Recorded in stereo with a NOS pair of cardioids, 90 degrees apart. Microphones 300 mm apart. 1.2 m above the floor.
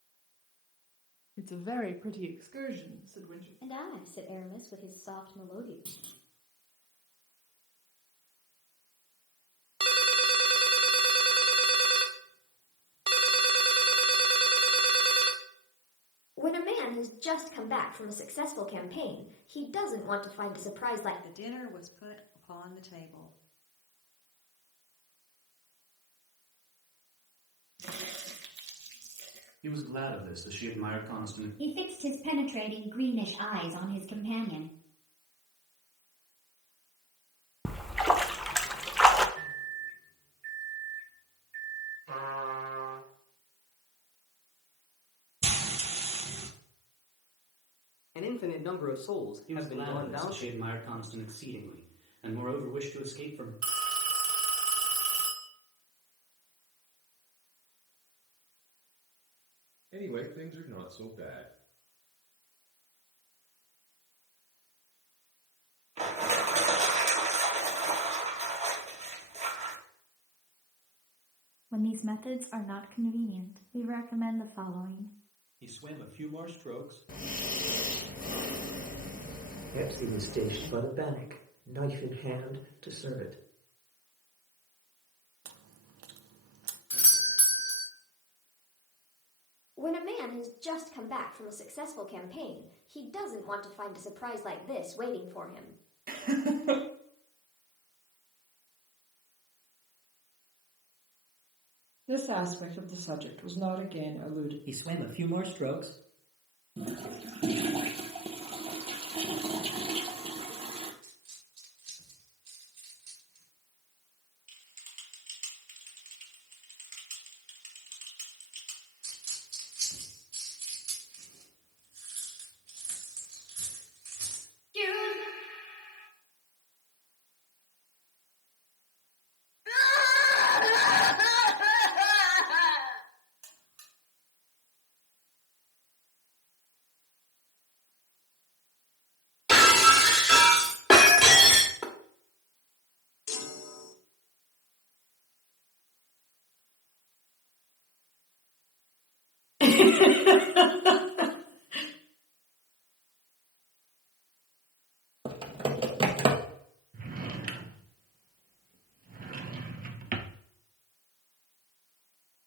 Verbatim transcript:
It's a very pretty excursion, said Winter. And I, said Aramis with his soft melodious. When a man has just come back from a successful campaign, he doesn't want to find a surprise like... The dinner was put upon the table. He was glad of this, as she admired Constantine. He fixed his penetrating greenish eyes on his companion. An infinite number of souls he have been gone down. She admired Constantine exceedingly, and moreover wished to escape from... Anyway, things are not so bad. When these methods are not convenient, we recommend the following. He swam a few more strokes. Perhaps he was stationed by the bannock, knife in hand, to serve it. When a man has just come back from a successful campaign, he doesn't want to find a surprise like this waiting for him. This aspect of the subject was not again alluded. He swam a few more strokes.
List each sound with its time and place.
1.4 s a woman speaking: 40° left, 0.5 m; by 3.5 s 45° right, 1.5 m
3.6 s a woman speaking: 15° left, 1.0 m
5.8 s a clunk: 15° right, 1.2 m
9.8 s a ringtone: 20° right, 0.5 m
16.4 s a woman speaking: 40° left, 1.0 m
21.2 s a woman speaking: 55° left, 0.8 m
27.8 s a crack: 35° right, 0.8 m
29.6 s a man speaking: 65° right, 2.0 m
31.6 s a woman speaking: 20° right, 1.5 m
37.6 s a splash: straight ahead, 0.5 m
39.4 s a microwave: 55° right, 1.7 m
42.1 s a trumpet: 55° right, 1.6 m
45.4 s frying: 20° right, 0.7 m
48.1 s a man speaking: 65° left, 0.9 m
49.5 s a man speaking: 20° right, 1.3 m
53.6 s a phone ringing: 65° right, 2 m
59.9 s a man speaking: 35° right, 0.9 m
66.0 s crushing: 20° right, 1.2 m
71.7 s a woman speaking: 5° right, 0.8 m
75.6 s a man speaking: 20° right, 1.2 m
77.1 s breathing: 30° left, 1.2 m
79.7 s a woman speaking: 30° right, 1.3 m
85.5 s chewing: 55° right, 0.5 m
86.9 s a doorbell: 20° left, 1.5 m
89.8 s a woman speaking: straight ahead, 1.3 m
96.1 s laughter: 30° right, 0.8 m
102.1 s a woman speaking: 20° right, 1.1 m
104.7 s a man speaking: 25° right, 1.0 m
106.8 s a toilet flushing: 20° right, 0.6 m
111.0 s a dropped coin: 65° right, 1.8 m
114.5 s typing on a keyboard: 25° right, 1.3 m
119.0 s a dropped coin: 70° right, 2.0 m
124.7 s singing: 5° left, 1.6 m
129.7 s crying: 35° left, 0.6 m
133.4 s a buzzer: 70° right, 2 m
139.5 s breaking glass: straight ahead, 1.4 m
143.3 s a chime: 60° left, 0.8 m
149.6 s a giggle: 25° left, 1.2 m
155.2 s typing on a keyboard: 15° right, 0.9 m
156.9 s a drawer: 30° right, 0.8 m